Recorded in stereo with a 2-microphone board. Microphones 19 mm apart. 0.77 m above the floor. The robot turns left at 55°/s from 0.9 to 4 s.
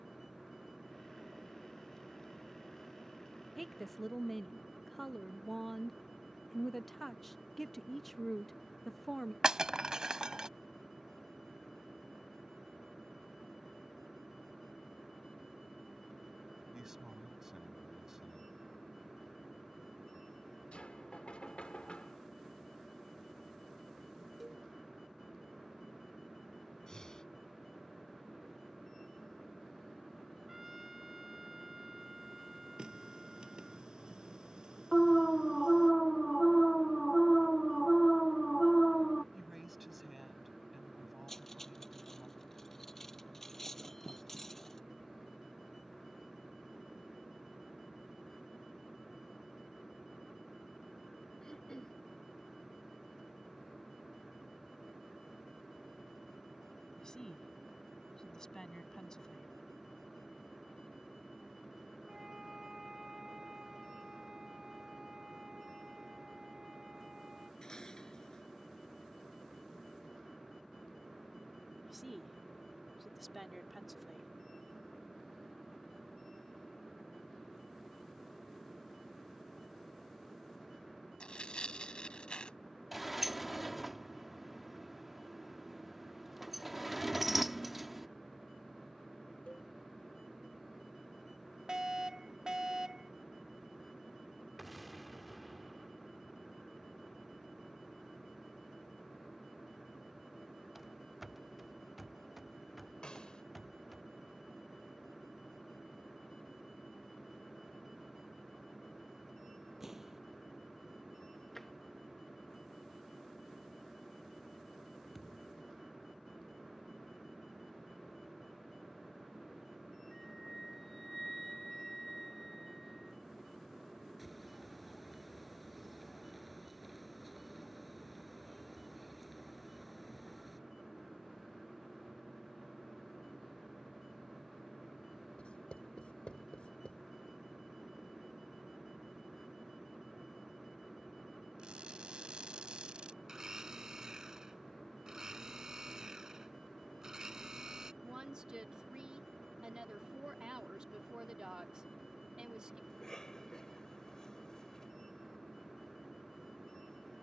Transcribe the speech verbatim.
Take this little mini colored wand and with a touch give to each root the form He smiled sadly and said, He raised his hand and the revolver pointed in the light. "You see," said the Spaniard pensively. "You see," said the Spaniard pensively. One stood three, another four hours before the dogs, and was scared.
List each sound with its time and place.
3.6 s a woman speaking: centre (ahead or behind); by 9.3 s 10° left (ahead or behind)
9.4 s breaking glass: 45° right (ahead or behind)
16.7 s a man speaking: 20° right (ahead or behind)
20.7 s knocking: 75° left (ahead or behind)
24.4 s a cowbell: centre (ahead or behind)
26.9 s breathing: 40° left (ahead or behind)
30.5 s a trumpet: 25° right (ahead or behind)
32.8 s a running tap: 50° right (ahead or behind)
34.9 s an alarm: 15° left (ahead or behind)
39.3 s a woman speaking: 10° right (ahead or behind)
41.3 s cutlery clinking: 15° left (ahead or behind)
51.4 s throat clearing: 25° left (ahead or behind)
57.0 s a woman speaking: 35° left (ahead or behind)
62.1 s a flute: 40° right (ahead or behind)
67.6 s dishes clattering: 30° left (ahead or behind)
71.8 s a woman speaking: 10° right (ahead or behind)
81.2 s tearing paper: 50° left (ahead or behind)
82.9 s a sliding door: 15° right (ahead or behind)
89.5 s a cowbell: 65° left (ahead or behind)
91.7 s a fire alarm: 35° right (ahead or behind)
94.6 s an explosion: 5° left (ahead or behind)
100.8 s running footsteps: 15° right (ahead or behind); by 104.0 s 5° right (ahead or behind)
103.0 s a snare drum: 60° left (ahead or behind)
109.8 s an explosion: 25° right (ahead or behind)
111.5 s tapping: 20° left (ahead or behind)
115.2 s a thud: 10° right (ahead or behind)
120.1 s a flute: 5° left (ahead or behind)
124.2 s a bird: 5° right (ahead or behind)
135.4 s writing: 75° left (ahead or behind)
141.6 s crushing: 70° right (ahead or behind)
143.2 s a blender: 40° right (ahead or behind)
148.0 s a woman speaking: 50° right (ahead or behind)
152.9 s a cough: 40° left (ahead or behind)